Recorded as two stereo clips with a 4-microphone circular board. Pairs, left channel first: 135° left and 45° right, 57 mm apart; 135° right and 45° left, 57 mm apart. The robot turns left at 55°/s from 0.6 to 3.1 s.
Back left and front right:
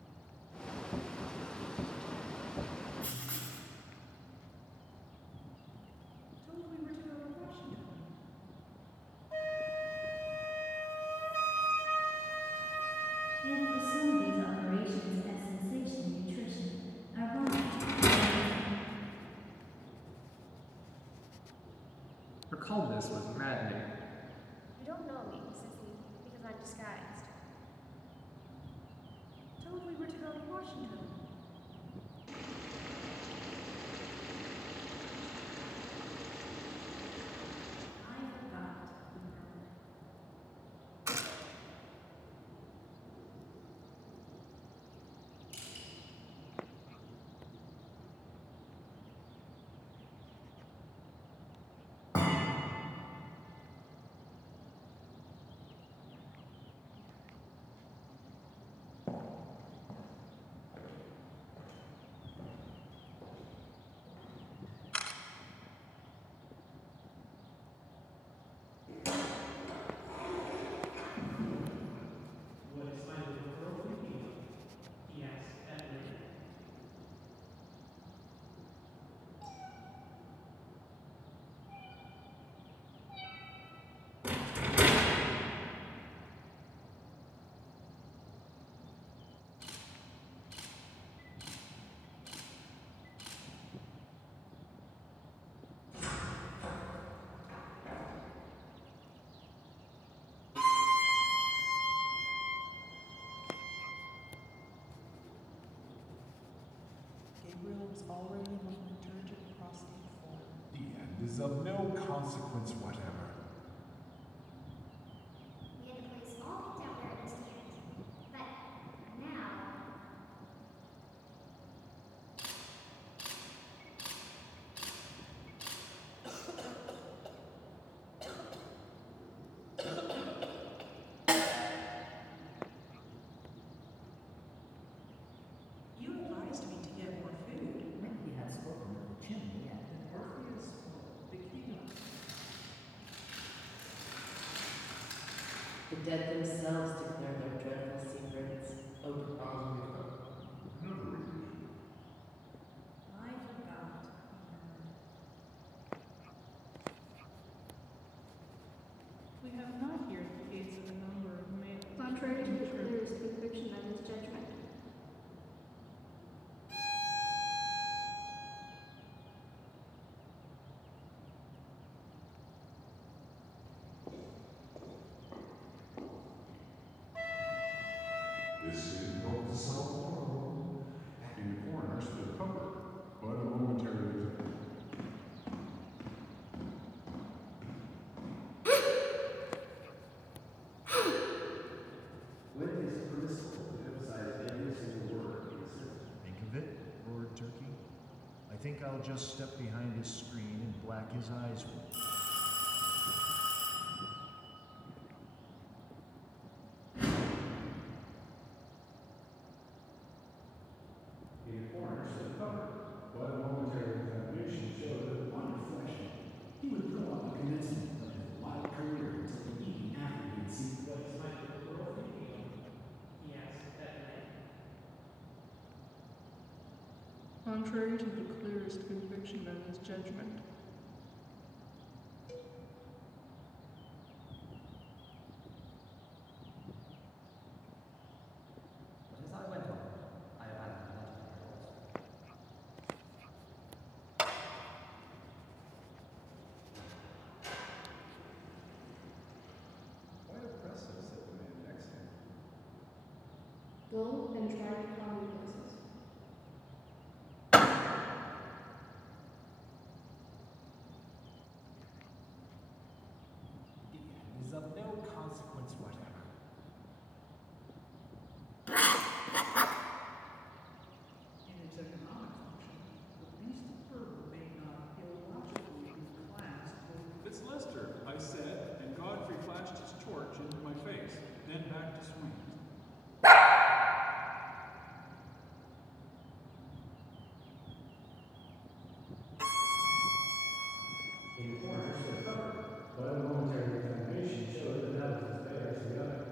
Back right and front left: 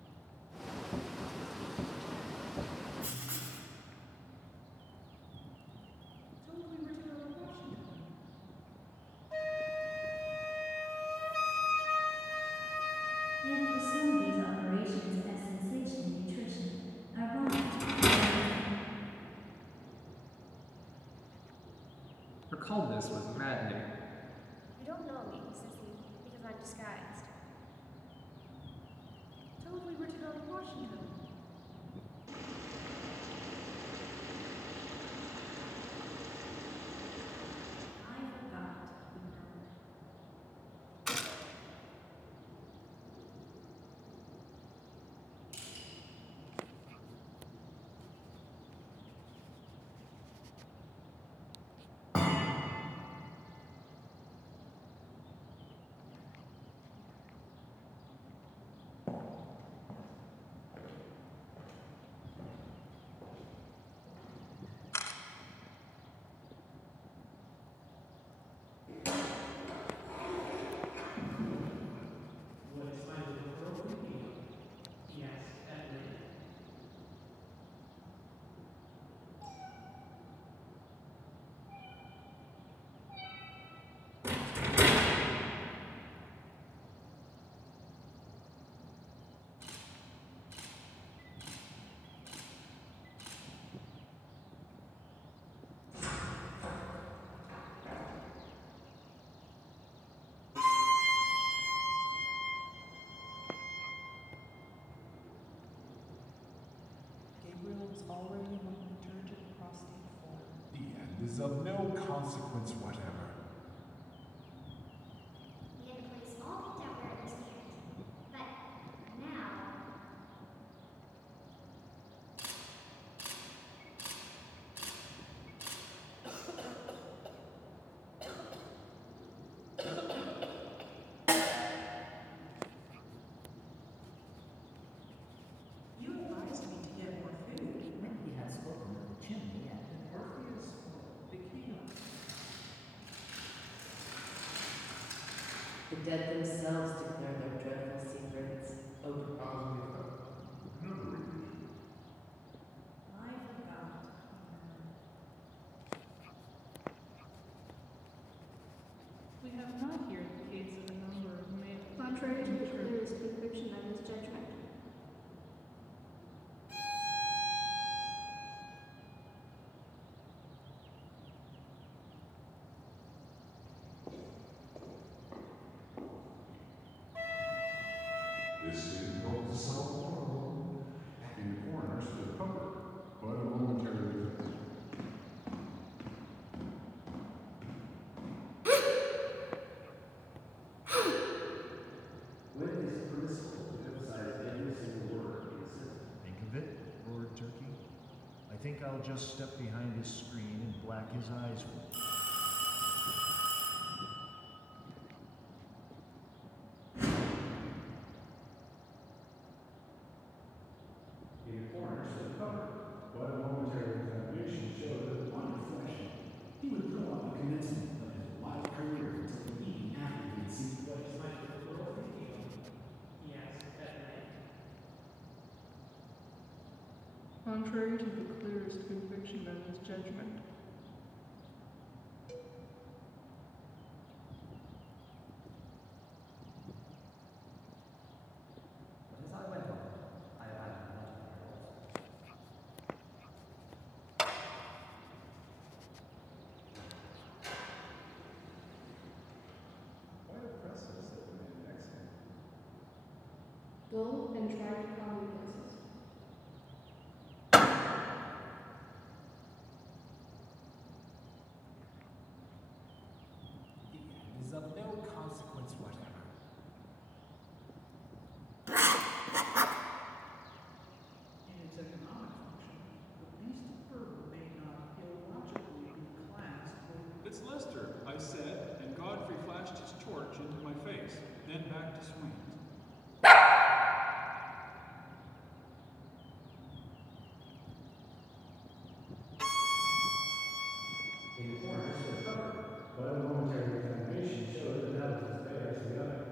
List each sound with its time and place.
3.0 s writing: 85° left, 1.6 m; by 3.7 s 80° left, 1.6 m
6.4 s a woman speaking: 40° left, 2.5 m
9.3 s a flute: 145° left, 0.9 m
13.4 s a woman speaking: 80° left, 4 m
17.5 s a rattle: 140° left, 1.3 m
22.5 s a man speaking: straight behind, 2 m
24.8 s a woman speaking: 155° left, 1.4 m
29.6 s a woman speaking: 20° left, 2.0 m
32.3 s boiling: 45° left, 1.6 m
38.0 s a woman speaking: 130° left, 3 m
41.1 s a gunshot: 50° right, 0.6 m
45.5 s crushing: 85° left, 4 m
52.1 s a thud: 155° left, 4 m
59.1 s footsteps: 175° left, 2.5 m; by 64.8 s 140° left, 6 m
64.9 s a camera shutter: 160° right, 0.7 m
68.9 s keys jangling: 170° left, 3 m
71.2 s a drawer: 110° left, 4 m
72.7 s a woman speaking: 75° left, 3 m
79.4 s a cat meowing: 55° left, 4 m
84.2 s a rattle: 15° left, 1.9 m
89.6 s a camera shutter: 50° left, 2.5 m
95.9 s a cupboard door: 85° left, 4 m
100.5 s a violin: 75° left, 4 m
107.4 s a woman speaking: 160° right, 1.0 m
110.7 s a man speaking: 90° left, 1.4 m
115.8 s a woman speaking: 115° left, 4 m
122.4 s a camera shutter: 75° left, 1.6 m
126.2 s a cough: 25° left, 1.0 m
131.3 s a snare drum: 25° left, 1.1 m
136.0 s a woman speaking: 40° left, 3 m
138.0 s a man speaking: 175° left, 2.5 m
139.9 s a woman speaking: 160° left, 4 m
141.9 s crumpling: 70° left, 3.5 m
145.9 s a woman speaking: 95° left, 4.5 m
149.3 s a man speaking: 160° left, 4.5 m
153.1 s a woman speaking: 55° left, 3.5 m
159.4 s a woman speaking: 25° left, 1.3 m
162.0 s a woman speaking: 85° left, 2.5 m
166.7 s a violin: 95° left, 2.5 m
173.7 s footsteps: 155° left, 2 m; by 176.6 s 105° left, 5 m
177.2 s a flute: 25° left, 1.6 m
178.6 s a man speaking: 130° left, 4.5 m
181.4 s a man speaking: 45° left, 2 m
184.4 s footsteps: 75° left, 3 m; by 188.4 s 150° left, 6 m
188.7 s a gasp: 90° left, 1.1 m
192.5 s a man speaking: 65° left, 3.5 m
196.2 s a man speaking: 100° right, 1.0 m
201.9 s a phone ringing: 160° left, 3.5 m
206.9 s a whoosh: 80° left, 3.5 m
211.4 s a man speaking: 120° left, 3.5 m
215.3 s a man speaking: 95° left, 3 m
220.8 s a woman speaking: 110° left, 3 m
227.4 s a woman speaking: 140° right, 1.3 m
232.3 s a cowbell: 95° left, 1.2 m
239.1 s a man speaking: 60° left, 2.5 m
244.2 s a clap: 15° right, 0.9 m
246.7 s a sliding door: 130° left, 3.5 m
250.3 s a man speaking: 50° left, 3.5 m
253.9 s a woman speaking: 170° left, 5 m
257.5 s a door slam: 115° left, 0.6 m
263.9 s a man speaking: 125° left, 1.6 m
268.7 s writing: 80° left, 0.5 m
271.5 s a man speaking: 100° left, 3 m
277.2 s a man speaking: 135° left, 1.9 m
283.2 s a dog barking: 40° right, 1.2 m
289.4 s a violin: 60° right, 0.6 m
291.4 s a man speaking: 140° left, 3.5 m